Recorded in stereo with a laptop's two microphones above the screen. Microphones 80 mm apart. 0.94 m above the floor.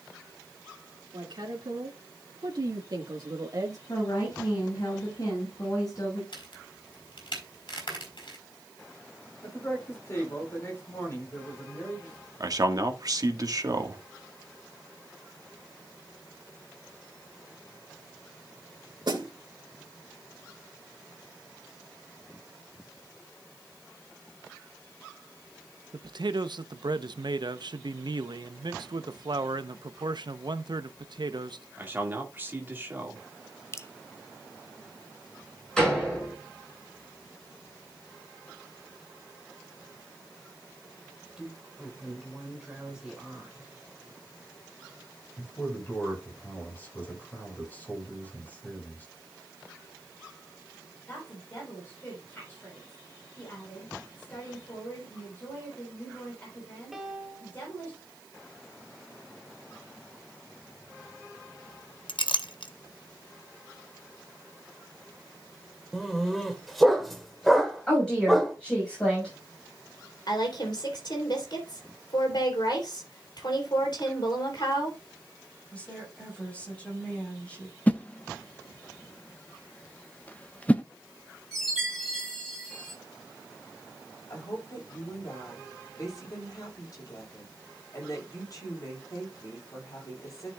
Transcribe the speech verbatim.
Why, Caterpillar, what do you think those little eggs... Her right hand held the pin poised over... At the breakfast table the next morning there was a very... I shall now proceed to show the potatoes that the bread is made of should be mealy and mixed with the flour in the proportion of one-third of potatoes. I shall now proceed to show. Duke opened one drowsy eye. Before the door of the palace was a crowd of soldiers and sailors. That's a devilish good catchphrase, he added, starting forward in the joy of his newborn epigram. Devilish. Oh dear, she exclaimed. I like him six tin biscuits, four bag rice, twenty-four tin bullamacow. Was there ever such a man? She... I hope that you and I may see them happy together, and that you two may thank me for having a sick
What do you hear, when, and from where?
1.1 s a woman speaking: 75° right (ahead or behind), 2.5 m; by 3.8 s 40° right (ahead or behind), 1.2 m
3.9 s a woman speaking: 50° left (ahead or behind), 6 m
6.3 s a crack: 75° left (ahead or behind), 3.5 m
9.4 s a man speaking: 35° left (ahead or behind), 4 m
12.4 s a man speaking: 50° right (ahead or behind), 1.6 m
19.1 s a snare drum: 65° right (ahead or behind), 2.5 m
25.9 s a man speaking: 65° right (ahead or behind), 0.7 m
31.8 s a man speaking: 25° right (ahead or behind), 2 m
33.7 s dripping: 35° left (ahead or behind), 0.6 m
35.8 s a door slam: 10° left (ahead or behind), 7 m
41.4 s a woman speaking: 10° right (ahead or behind), 3.5 m
45.4 s a man speaking: 25° left (ahead or behind), 5 m
51.1 s a woman speaking: 25° left (ahead or behind), 4 m
56.9 s a piano: 5° right (ahead or behind), 1.4 m
62.1 s a clink: 75° left (ahead or behind), 0.7 m
65.9 s a dog barking: centre (ahead or behind), 1.4 m
67.9 s a woman speaking: 15° left (ahead or behind), 5.5 m
70.3 s a woman speaking: 60° left (ahead or behind), 3.5 m
75.7 s a woman speaking: 15° left (ahead or behind), 4.5 m
77.9 s a whoosh: 20° left (ahead or behind), 1.0 m
81.5 s a chime: 10° left (ahead or behind), 6 m
84.3 s a woman speaking: 45° left (ahead or behind), 5 m